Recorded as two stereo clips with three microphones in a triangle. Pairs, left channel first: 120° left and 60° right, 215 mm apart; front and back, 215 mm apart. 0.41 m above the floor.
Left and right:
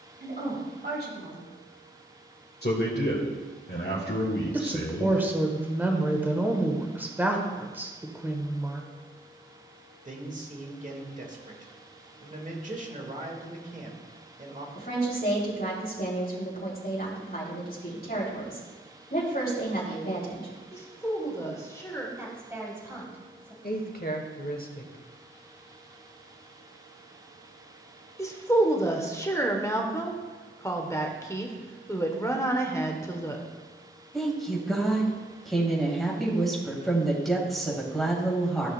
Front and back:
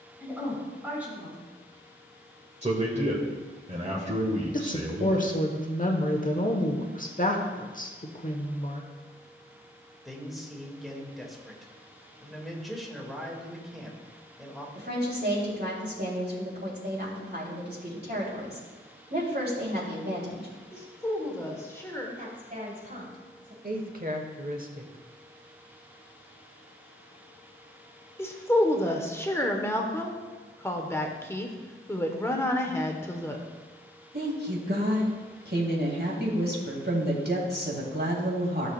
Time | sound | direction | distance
0.2 | a woman speaking | 100° right | 4 m
2.6 | a man speaking | 130° left | 1.3 m
4.5 | a woman speaking | 15° left | 1.1 m
10.1 | a man speaking | 90° right | 1.6 m
14.8 | a woman speaking | 155° left | 2.5 m
20.7 | a woman speaking | 65° left | 1.4 m
22.2 | a woman speaking | 135° right | 2.5 m
23.6 | a man speaking | 150° left | 1.1 m
28.2 | a woman speaking | 65° left | 0.9 m
34.1 | a woman speaking | 150° right | 1.9 m